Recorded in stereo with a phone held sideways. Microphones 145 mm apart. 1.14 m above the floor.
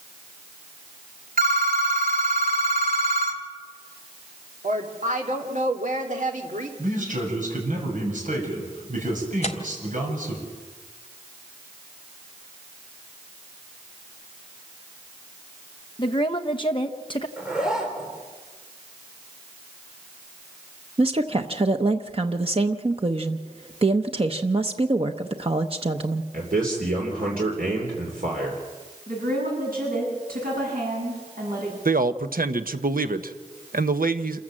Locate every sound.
1.4 s a phone ringing: 75° right (ahead or behind), 2 m
4.6 s a woman speaking: 60° right (ahead or behind), 2.5 m
6.8 s a man speaking: 65° right (ahead or behind), 7 m
9.4 s tearing paper: 45° left (ahead or behind), 1.4 m
16.0 s a woman speaking: 35° left (ahead or behind), 1.0 m
17.4 s a zipper: 5° right (ahead or behind), 4 m
21.0 s a woman speaking: 40° right (ahead or behind), 0.8 m
26.3 s a man speaking: 80° right, 3 m
29.1 s a woman speaking: 85° right, 8.5 m
31.9 s a man speaking: 80° right, 1.0 m